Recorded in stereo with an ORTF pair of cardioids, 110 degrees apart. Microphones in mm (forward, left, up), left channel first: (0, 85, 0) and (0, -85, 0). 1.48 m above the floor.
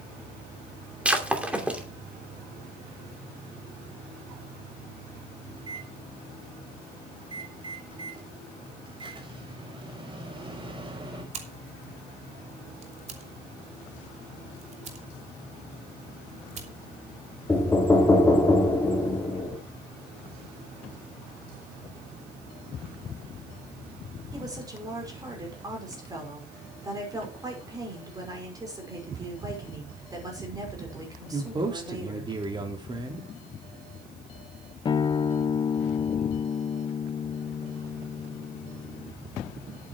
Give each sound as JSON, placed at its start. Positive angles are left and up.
{"t": 1.1, "sound": "breaking glass", "azimuth_deg": -5, "distance_m": 2.5}
{"t": 5.6, "sound": "a microwave", "azimuth_deg": -30, "distance_m": 6.0}
{"t": 11.3, "sound": "scissors", "azimuth_deg": -40, "distance_m": 3.0}
{"t": 17.5, "sound": "knocking", "azimuth_deg": 15, "distance_m": 3.0}
{"t": 24.3, "sound": "a woman speaking", "azimuth_deg": -20, "distance_m": 6.0}
{"t": 31.3, "sound": "a man speaking", "azimuth_deg": -25, "distance_m": 3.5}
{"t": 34.9, "sound": "a guitar", "azimuth_deg": 30, "distance_m": 0.5}